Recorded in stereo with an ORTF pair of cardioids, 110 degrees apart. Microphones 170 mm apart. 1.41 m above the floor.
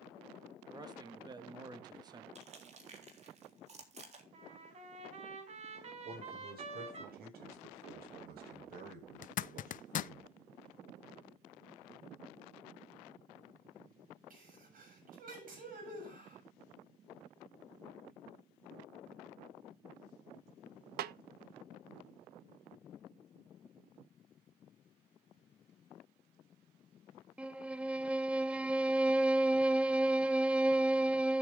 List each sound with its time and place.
0.7 s a man speaking: 25° right, 1.8 m
2.4 s crushing: 40° right, 3.5 m
4.3 s a trumpet: 40° right, 3.5 m
6.0 s a man speaking: 60° right, 5 m
9.2 s a zipper: 50° left, 0.6 m
14.3 s a sneeze: 50° right, 7.5 m
21.0 s a snare drum: 60° right, 0.6 m
27.4 s a violin: 5° right, 0.6 m